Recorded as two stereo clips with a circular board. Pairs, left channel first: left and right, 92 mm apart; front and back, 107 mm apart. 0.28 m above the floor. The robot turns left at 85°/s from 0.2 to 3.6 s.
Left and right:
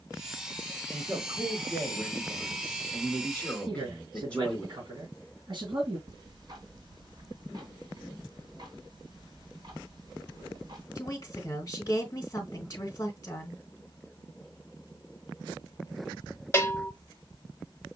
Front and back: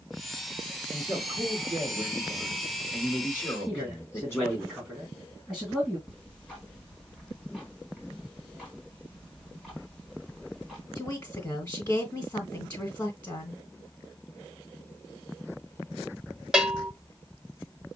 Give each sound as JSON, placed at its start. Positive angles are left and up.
{"t": 0.9, "sound": "a man speaking", "azimuth_deg": -110, "distance_m": 1.3}
{"t": 3.7, "sound": "a man speaking", "azimuth_deg": -80, "distance_m": 3.0}
{"t": 6.1, "sound": "ticking", "azimuth_deg": -85, "distance_m": 2.5}
{"t": 10.9, "sound": "a woman speaking", "azimuth_deg": 50, "distance_m": 1.6}
{"t": 16.5, "sound": "a bell", "azimuth_deg": 105, "distance_m": 0.9}